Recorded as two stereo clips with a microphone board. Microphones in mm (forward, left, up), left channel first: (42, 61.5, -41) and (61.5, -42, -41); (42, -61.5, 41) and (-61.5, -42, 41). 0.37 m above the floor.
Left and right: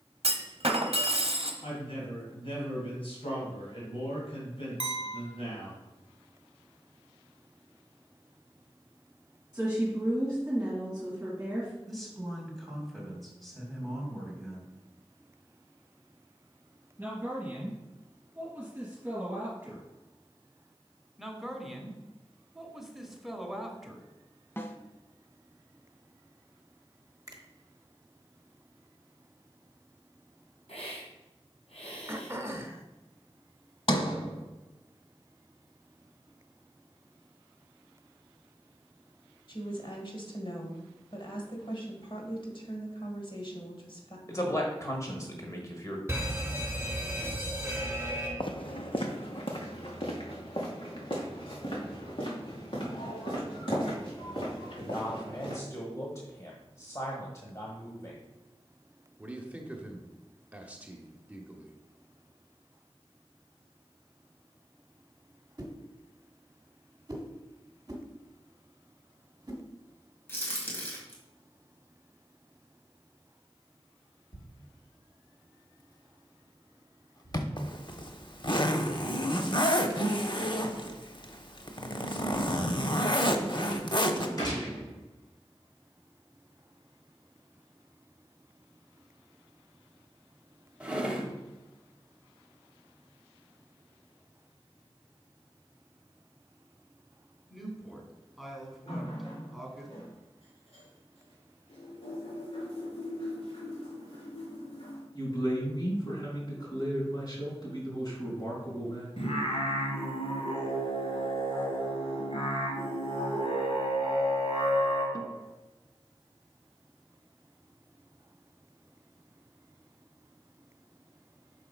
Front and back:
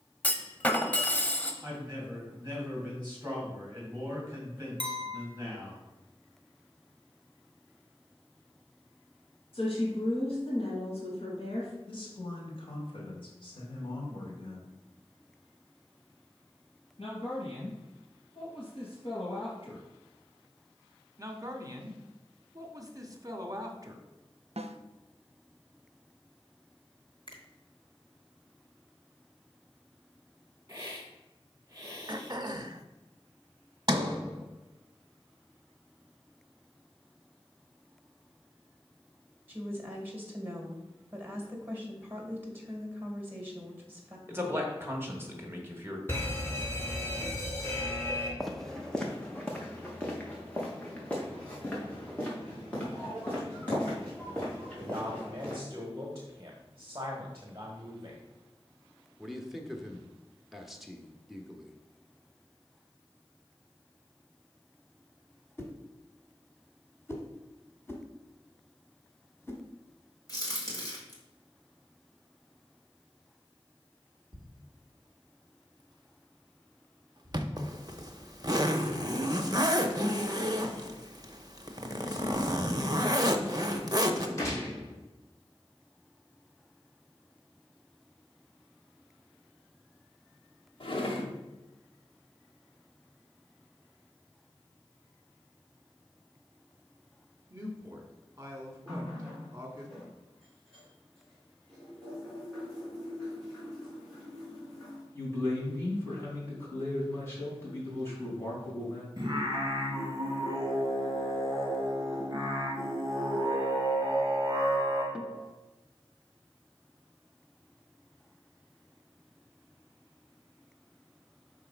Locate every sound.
0.2 s a clunk: 90° right, 0.8 m
1.6 s a man speaking: 100° left, 2.5 m
4.8 s a clink: 135° left, 1.1 m
9.5 s a woman speaking: 15° right, 1.9 m
11.9 s a man speaking: 15° left, 2.5 m
17.0 s a man speaking: 10° right, 2.5 m
21.2 s a man speaking: 165° right, 0.9 m
24.6 s a snare drum: 170° left, 0.5 m
27.3 s a finger snap: 35° right, 1.0 m
30.7 s a hiss: 110° left, 2 m
32.1 s throat clearing: 140° right, 0.6 m
33.9 s a sliding door: 125° left, 1.1 m
39.5 s a woman speaking: 105° left, 1.7 m
44.3 s a man speaking: 125° left, 1.3 m
46.1 s a fire alarm: 50° right, 1.9 m
48.4 s footsteps: 75° left, 0.6 m; by 55.6 s 65° left, 5 m
54.8 s a man speaking: 130° left, 1.2 m
59.2 s a man speaking: 110° right, 0.8 m
65.6 s a whoosh: 65° right, 1.2 m
70.3 s a crack: 40° left, 2.0 m
74.3 s a thud: 135° left, 0.6 m
77.6 s a zipper: 125° left, 0.6 m
84.4 s a gunshot: 50° left, 3.5 m
90.8 s a drawer: straight ahead, 1.1 m
97.5 s a woman speaking: 165° right, 1.2 m
98.9 s a running tap: 75° left, 3 m
105.2 s a man speaking: 55° left, 3 m
109.2 s singing: 110° left, 1.8 m
115.2 s a guitar: 95° left, 0.5 m